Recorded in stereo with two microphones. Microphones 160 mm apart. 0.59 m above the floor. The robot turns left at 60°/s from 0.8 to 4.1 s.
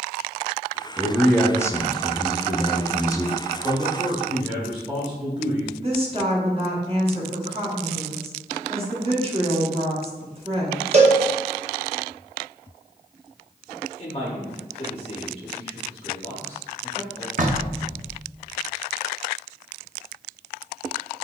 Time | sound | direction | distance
1.0 | a man speaking | centre (ahead or behind) | 0.6 m
3.6 | a man speaking | 20° right (ahead or behind) | 1.0 m
5.8 | a woman speaking | 35° right (ahead or behind) | 1.3 m
10.9 | a cowbell | 40° right (ahead or behind) | 0.5 m
14.0 | a man speaking | 35° left (ahead or behind) | 0.7 m
17.4 | knocking | 50° right (ahead or behind) | 0.6 m